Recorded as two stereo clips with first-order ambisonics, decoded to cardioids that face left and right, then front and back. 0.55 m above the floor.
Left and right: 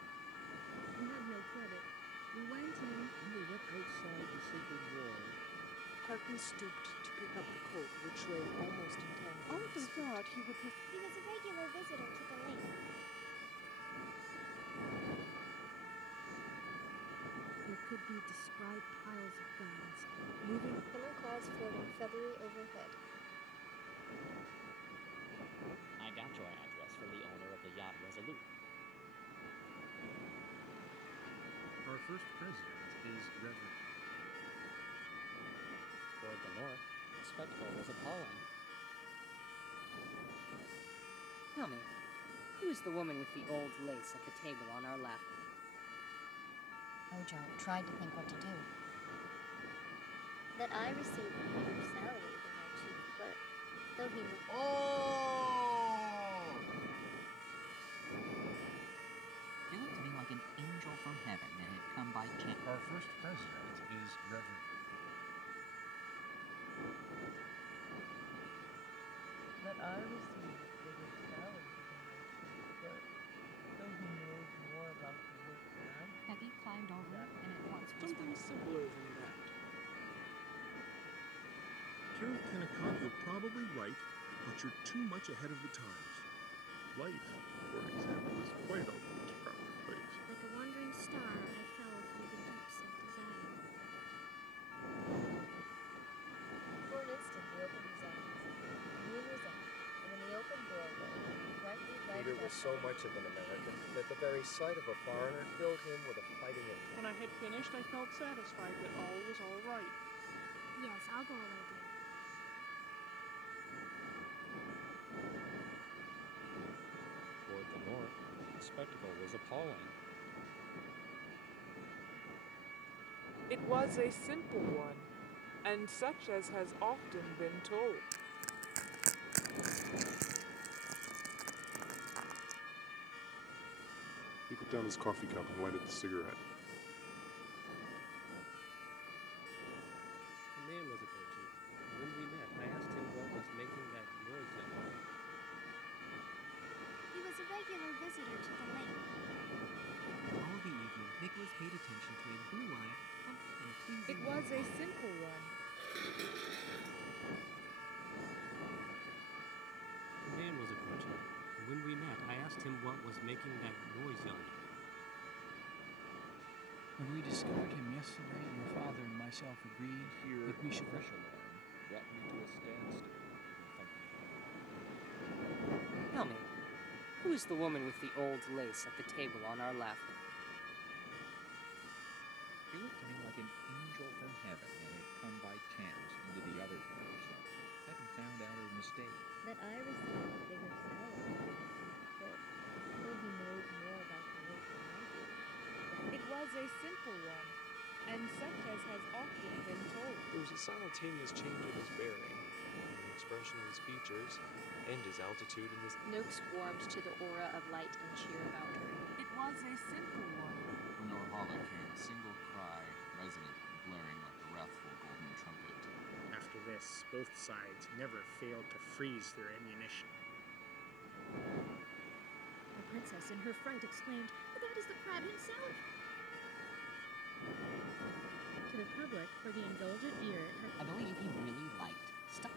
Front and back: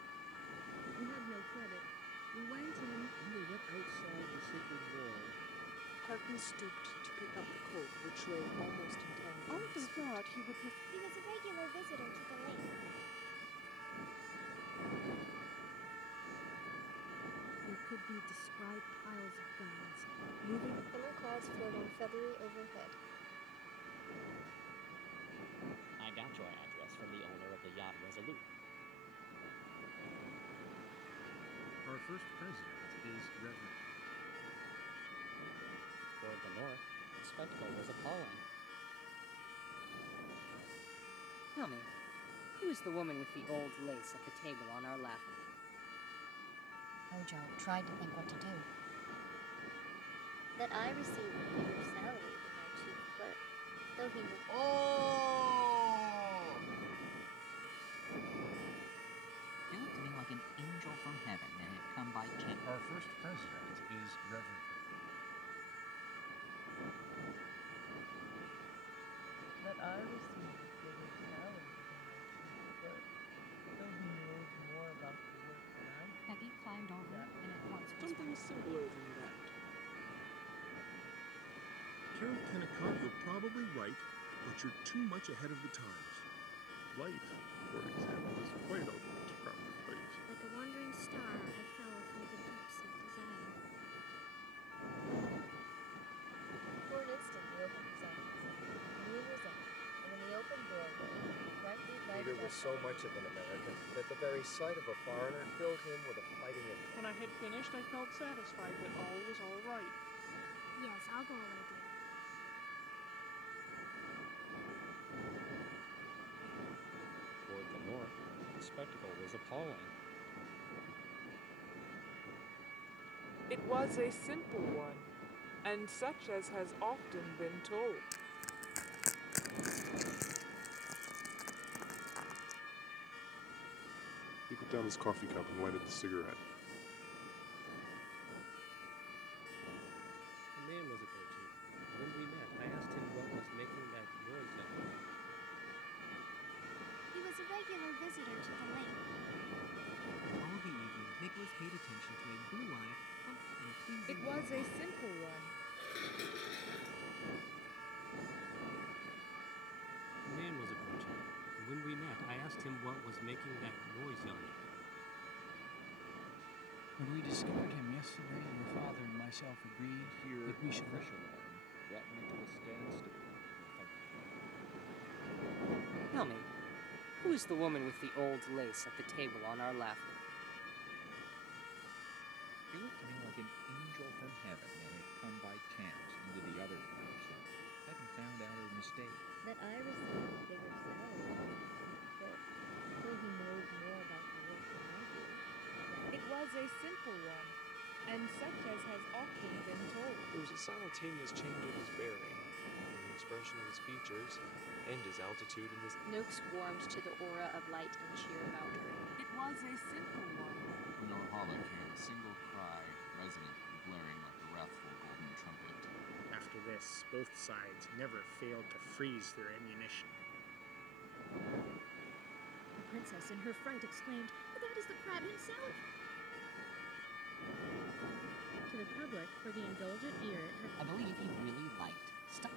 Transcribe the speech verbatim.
We had no credit. We went in and we went outside the sacred wall. Carton stooped to pick up the coat, which lay almost entangled. Arthur thought he would prefer. He was a regular visitor to the lake. There could be described piles of guns, moving summer clouds floating feathery overhead. I got your address from the owner of the yacht Resolute. Our first president is Reverend. Toward the north, the spectacle was appalling. Tell me, who is the woman with the old lace at the table on our left? Ojo tried to think what to do. That I received a bigger salary than my chief clerk, though he knew. Oh! She looked to me like an angel from heaven that had come by chance. Our first president is Reverend. That I received a bigger salary than my chief clerk, though he knows more about the work than I do. Peggy climbed over and at once something simpler than that. Carol Kennicott, you're probably right, but you're too much ahead of the times. Life, for example, is quite a charming place. Like a wandering star, I fell through the deeps of desire. For an instant, he opened his eyes. The moon was out, and in the open doorway, brightly lighted. Peter was so much of an American that the very sight of a foreigner filled him with a fighting impulse. When I had finished, I felt satisfied that all was all right. Yes, I'll go away, dear. Toward the north, the spectacle was appalling. It was a simple one, and such as has often been told. He put down his coffee cup and lighted the cigarette. A man was approaching. When we met, I asked him what was making that noise down there. He was a regular visitor to the lake. All the evening, Nicholas paid attention to a blue-eyed, plump, and pleasing. It was a simple one. A man was approaching. When we met, I asked him what was making that noise yonder. When we discovered him yesterday, your father and myself agreed Here, that we should... Here, a alarm brought me to a standstill. Tell me, who is the woman with the old lace at the table on our left? She looked to me like an angel from heaven that had come by chance into the other place and hadn't found out her mistake. That I received a bigger salary than my chief clerk, though he knows more about the work than I do. It was a simple one, and such as has often been told. There was a simultaneous change of his bearing, in the expression of his features, and his altitude and his... Nooks warmed to the aura of light and cheer about her. It was a simple one. From Norhala came a single cry, resonant and blaring like a wrathful golden trumpet. After this, both sides never failed to freeze their ammunition. The princess, in her fright, exclaimed, "That is the crab himself!" To the public, for the indulgent ear, it had... I believe he really liked stuffing.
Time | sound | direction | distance
1.0 | a woman speaking | 110° right | ?
3.2 | a man speaking | 135° right | ?
6.0 | a woman speaking | 35° left | ?
9.5 | a woman speaking | 50° left | ?
10.9 | a woman speaking | 140° right | ?
17.7 | a woman speaking | 50° right | ?
20.9 | a woman speaking | 160° right | ?
26.0 | a man speaking | 165° right | ?
31.9 | a man speaking | 55° right | ?
36.2 | a man speaking | 170° right | ?
41.6 | a man speaking | 5° left | ?
47.1 | a woman speaking | 150° left | ?
50.6 | a woman speaking | 150° left | ?
54.5 | a shout | straight behind | ?
59.7 | a man speaking | 50° right | ?
62.6 | a man speaking | 110° right | ?
69.6 | a woman speaking | 5° left | ?
76.3 | a woman speaking | 65° right | ?
78.0 | a woman speaking | 120° right | ?
82.2 | a man speaking | 155° right | ?
86.9 | a man speaking | 50° right | ?
90.3 | a woman speaking | 65° right | ?
96.9 | a woman speaking | 160° left | ?
102.1 | a man speaking | 60° left | ?
107.0 | a woman speaking | 60° right | ?
110.8 | a woman speaking | 40° right | ?
117.5 | a man speaking | 100° right | ?
123.5 | a woman speaking | 95° right | ?
128.1 | crushing | 70° right | ?
134.5 | a man speaking | 10° left | ?
140.6 | a man speaking | 175° left | ?
147.1 | a woman speaking | 170° left | ?
150.4 | a man speaking | 50° right | ?
154.1 | a woman speaking | 60° right | ?
155.8 | dishes clattering | 40° right | ?
160.2 | a man speaking | 80° right | ?
167.0 | a man speaking | 15° right | ?
170.0 | a man speaking | 90° right | ?
176.1 | a man speaking | 165° right | ?
182.7 | a man speaking | 135° right | ?
189.4 | a woman speaking | 175° left | ?
196.1 | a woman speaking | 175° right | ?
200.3 | a man speaking | 95° left | ?
206.1 | a woman speaking | 125° right | ?
209.2 | a woman speaking | 65° right | ?
211.0 | a man speaking | 10° left | ?
216.3 | a man speaking | 155° right | ?
222.8 | a woman speaking | 130° right | ?
228.7 | a woman speaking | 100° right | ?
230.8 | a man speaking | 175° right | ?